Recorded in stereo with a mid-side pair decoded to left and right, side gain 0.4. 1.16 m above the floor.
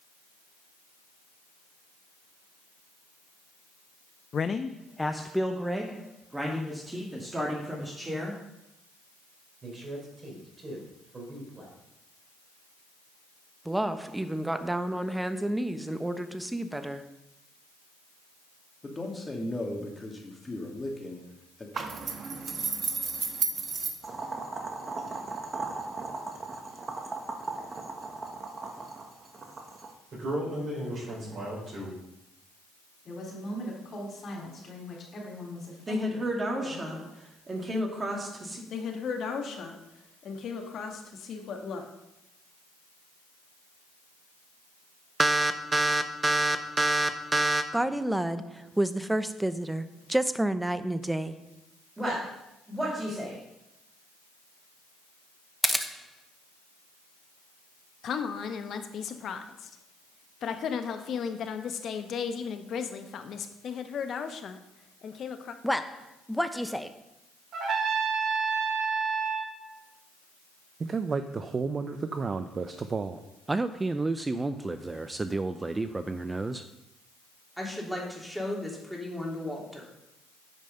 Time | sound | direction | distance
4.3 | a man speaking | 55° left | 0.6 m
9.6 | a man speaking | 40° right | 4 m
13.7 | a woman speaking | 15° right | 0.9 m
18.8 | a man speaking | 20° left | 2.5 m
21.8 | a zipper | 55° right | 1.1 m
24.0 | boiling | 40° right | 1.6 m
30.1 | a man speaking | 55° right | 4.5 m
33.0 | a woman speaking | 50° left | 4 m
35.9 | a woman speaking | 35° right | 2.5 m
38.7 | a woman speaking | 65° left | 1.6 m
45.2 | an alarm | 25° right | 0.7 m
47.7 | a woman speaking | 15° right | 0.6 m
52.0 | a woman speaking | 15° right | 4 m
55.6 | a camera shutter | 5° right | 0.9 m
58.0 | a woman speaking | 65° left | 1.1 m
63.6 | a woman speaking | 60° left | 1.0 m
65.6 | a woman speaking | straight ahead | 0.9 m
67.5 | a trumpet | 65° right | 2.5 m
70.8 | a man speaking | 40° right | 0.5 m
73.5 | a man speaking | 25° right | 0.5 m
77.6 | a woman speaking | 5° right | 3 m